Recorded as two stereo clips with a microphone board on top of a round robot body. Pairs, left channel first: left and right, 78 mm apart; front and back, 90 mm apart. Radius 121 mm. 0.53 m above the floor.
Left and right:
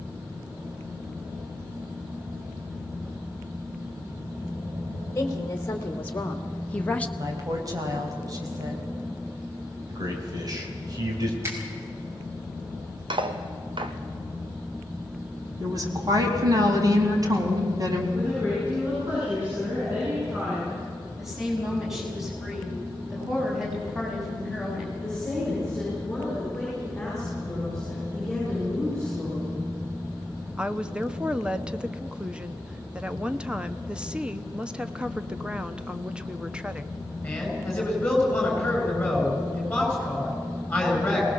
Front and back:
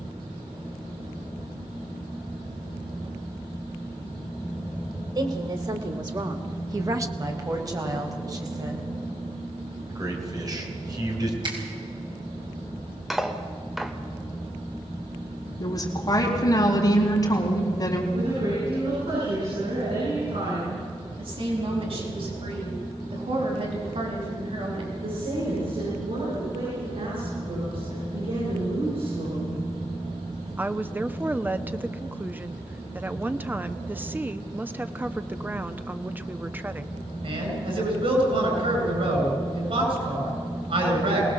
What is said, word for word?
Thinking that something was wrong, he rushed. My poor child, she said. The great fish heaved it. There was a quiet finality in her tone that implied a great deal of pleasure, sir, at any time. The same moment she was free, the horror had departed from her own. The same instant, one of the quaking aspects began to move slowly. I was therefore led to the conclusion that at one time the sea must have covered the ground on which we were treading. And as it was built upon a curved road, a boxcar, either wrecked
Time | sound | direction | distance
5.2 | a woman speaking | 150° left | 2.5 m
7.2 | a woman speaking | 130° right | 4 m
9.9 | a man speaking | 130° right | 3.5 m
11.4 | a finger snap | 145° right | 4.5 m
13.1 | cutlery clinking | 95° right | 1.4 m
15.6 | a woman speaking | 50° right | 4 m
18.1 | a woman speaking | 160° right | 9 m
21.2 | a woman speaking | 175° right | 6 m
24.9 | a woman speaking | 175° left | 8.5 m
30.6 | a woman speaking | 150° right | 1.0 m
37.2 | a man speaking | 170° left | 7.5 m